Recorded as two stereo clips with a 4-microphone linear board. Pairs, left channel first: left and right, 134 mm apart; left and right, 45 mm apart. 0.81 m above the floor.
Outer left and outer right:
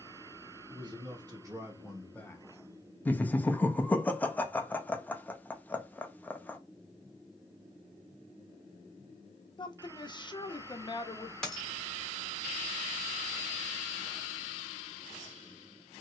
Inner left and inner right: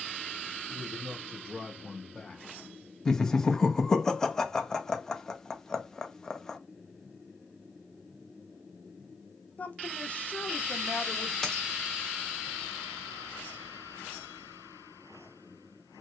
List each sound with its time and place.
0.7 s a man speaking: 40° right (ahead or behind), 1.3 m; by 2.6 s 35° left (ahead or behind), 0.8 m
3.0 s laughter: 10° left (ahead or behind), 0.5 m
9.6 s a woman speaking: 35° left (ahead or behind), 0.6 m
11.4 s a dropped coin: 5° left (ahead or behind), 1.1 m